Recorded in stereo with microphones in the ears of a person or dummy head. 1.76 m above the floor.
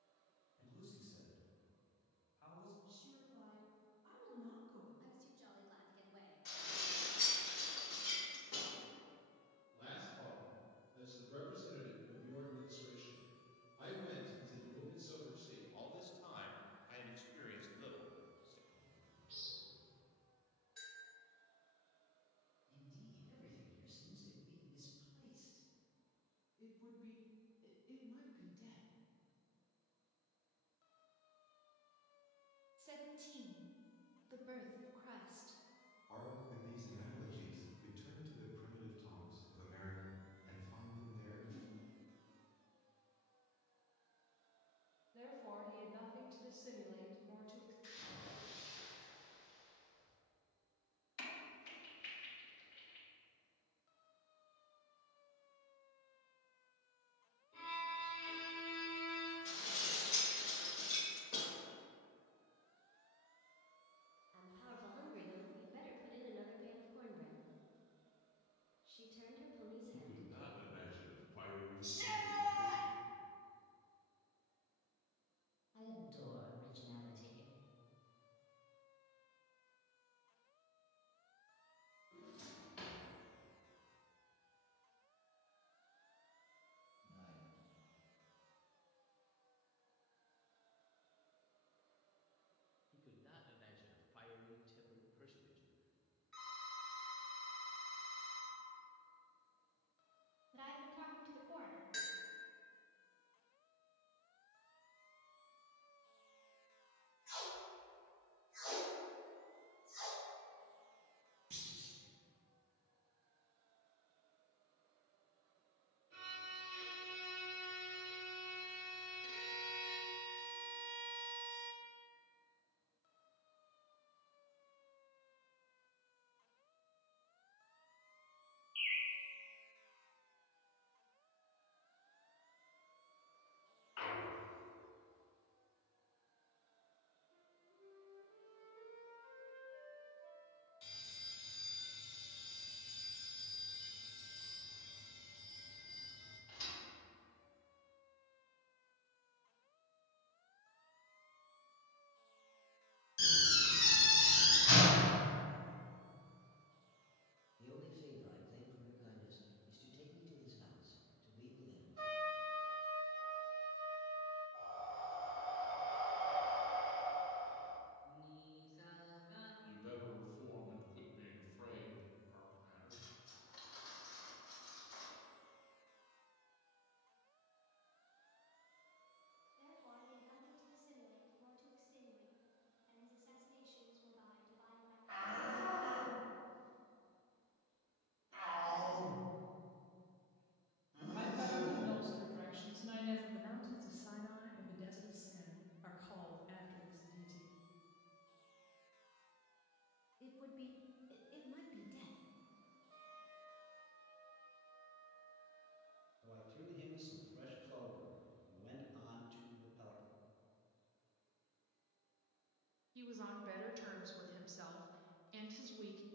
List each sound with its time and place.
0.6 s a man speaking: 55° left (ahead or behind), 1.6 m
2.8 s a woman speaking: 20° right (ahead or behind), 1.4 m
5.0 s a woman speaking: 70° right (ahead or behind), 0.9 m
6.5 s dishes clattering: 60° left (ahead or behind), 1.5 m
9.7 s a man speaking: 30° right (ahead or behind), 1.9 m
15.7 s a man speaking: 35° left (ahead or behind), 0.7 m
18.7 s a bird: 35° right (ahead or behind), 0.9 m
20.8 s a bell: centre (ahead or behind), 1.6 m
22.7 s a man speaking: centre (ahead or behind), 1.8 m
26.6 s a woman speaking: 20° left (ahead or behind), 0.9 m
32.8 s a woman speaking: 25° right (ahead or behind), 0.6 m
36.1 s a man speaking: 25° left (ahead or behind), 1.3 m
41.5 s a whoosh: 60° left (ahead or behind), 1.4 m
45.1 s a woman speaking: 25° right (ahead or behind), 0.6 m
47.8 s a splash: 40° left (ahead or behind), 1.1 m
51.2 s a crack: 65° left (ahead or behind), 1.0 m
57.5 s a violin: 25° left (ahead or behind), 1.6 m
59.5 s dishes clattering: 40° left (ahead or behind), 1.3 m
64.3 s a woman speaking: 30° right (ahead or behind), 0.6 m
69.9 s a man speaking: 45° left (ahead or behind), 0.6 m
71.8 s a shout: 15° right (ahead or behind), 0.8 m
75.7 s a woman speaking: 40° left (ahead or behind), 1.2 m
82.1 s a drawer: 10° left (ahead or behind), 1.1 m
87.0 s a man speaking: 35° left (ahead or behind), 1.8 m
92.9 s a man speaking: 5° left (ahead or behind), 0.5 m
96.3 s a phone ringing: 5° left (ahead or behind), 1.3 m
100.5 s a woman speaking: 25° right (ahead or behind), 0.7 m
101.9 s a bell: 5° left (ahead or behind), 0.8 m
107.3 s tape being pulled: 25° left (ahead or behind), 1.1 m
111.5 s a clunk: 35° right (ahead or behind), 1.0 m
116.1 s a violin: 65° right (ahead or behind), 1.4 m
119.2 s a violin: 50° right (ahead or behind), 0.5 m
128.8 s a bird: centre (ahead or behind), 0.5 m
134.0 s a clunk: 75° left (ahead or behind), 0.5 m
137.3 s a flute: 40° right (ahead or behind), 0.6 m
140.8 s a bell: 35° left (ahead or behind), 0.5 m
146.5 s a thud: 40° left (ahead or behind), 1.8 m
153.2 s a door slam: 70° left (ahead or behind), 1.9 m
157.6 s a man speaking: 15° left (ahead or behind), 0.7 m
162.0 s a trumpet: 25° right (ahead or behind), 1.7 m
164.5 s breathing: 35° right (ahead or behind), 1.7 m
168.0 s singing: 15° left (ahead or behind), 0.7 m
169.6 s a man speaking: 75° left (ahead or behind), 1.2 m
172.9 s cutlery clinking: 60° left (ahead or behind), 1.8 m
179.6 s a woman speaking: 40° right (ahead or behind), 1.4 m
185.1 s a shout: 25° right (ahead or behind), 1.6 m
191.1 s a woman speaking: 15° right (ahead or behind), 1.4 m
193.3 s a woman speaking: 15° left (ahead or behind), 0.7 m
200.2 s a woman speaking: 15° left (ahead or behind), 0.5 m
202.9 s a trumpet: 20° right (ahead or behind), 0.6 m
206.2 s a man speaking: 40° right (ahead or behind), 1.2 m
212.9 s a woman speaking: 60° right (ahead or behind), 0.6 m